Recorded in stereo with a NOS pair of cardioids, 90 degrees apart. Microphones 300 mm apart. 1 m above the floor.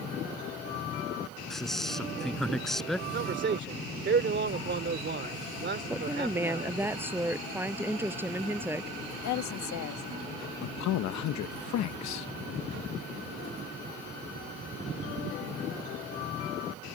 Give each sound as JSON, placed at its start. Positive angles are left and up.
{"t": 1.5, "sound": "a man speaking", "azimuth_deg": 0}
{"t": 3.1, "sound": "a man speaking", "azimuth_deg": -40}
{"t": 5.9, "sound": "a woman speaking", "azimuth_deg": -5}
{"t": 9.2, "sound": "a woman speaking", "azimuth_deg": 70}
{"t": 10.6, "sound": "a man speaking", "azimuth_deg": 70}